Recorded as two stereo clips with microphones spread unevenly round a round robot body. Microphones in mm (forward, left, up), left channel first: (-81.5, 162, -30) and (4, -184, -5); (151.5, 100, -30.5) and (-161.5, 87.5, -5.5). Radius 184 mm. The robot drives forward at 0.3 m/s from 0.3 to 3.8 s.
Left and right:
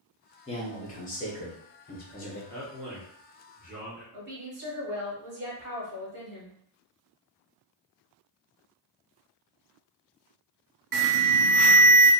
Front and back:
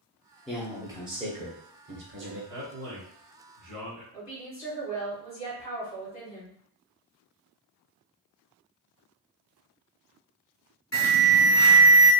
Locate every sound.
0.5 s a man speaking: 80° left, 0.7 m; by 2.4 s 150° left, 0.9 m
2.5 s a man speaking: 150° right, 0.7 m; by 4.0 s 165° right, 0.9 m
4.1 s a woman speaking: 90° right, 0.9 m
10.9 s an alarm: 50° right, 0.6 m